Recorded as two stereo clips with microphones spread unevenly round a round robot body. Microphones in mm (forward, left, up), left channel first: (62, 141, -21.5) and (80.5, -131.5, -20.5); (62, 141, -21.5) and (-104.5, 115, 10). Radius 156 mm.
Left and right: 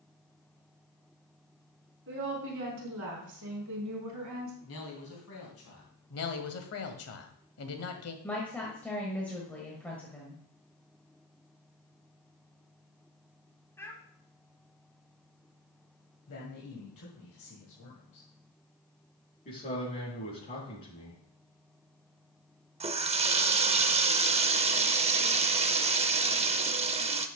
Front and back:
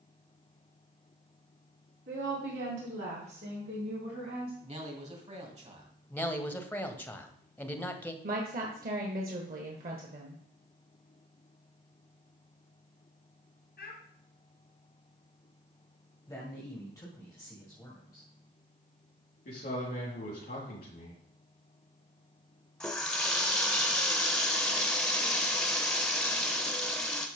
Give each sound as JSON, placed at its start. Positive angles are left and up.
{"t": 2.1, "sound": "a woman speaking", "azimuth_deg": -140, "distance_m": 4.0}
{"t": 4.6, "sound": "a man speaking", "azimuth_deg": 140, "distance_m": 3.5}
{"t": 6.1, "sound": "a man speaking", "azimuth_deg": 80, "distance_m": 1.7}
{"t": 8.2, "sound": "a woman speaking", "azimuth_deg": 175, "distance_m": 1.4}
{"t": 13.8, "sound": "a child speaking", "azimuth_deg": 15, "distance_m": 1.7}
{"t": 16.3, "sound": "a man speaking", "azimuth_deg": 70, "distance_m": 2.5}
{"t": 19.4, "sound": "a man speaking", "azimuth_deg": 35, "distance_m": 5.0}
{"t": 22.8, "sound": "a running tap", "azimuth_deg": -50, "distance_m": 0.6}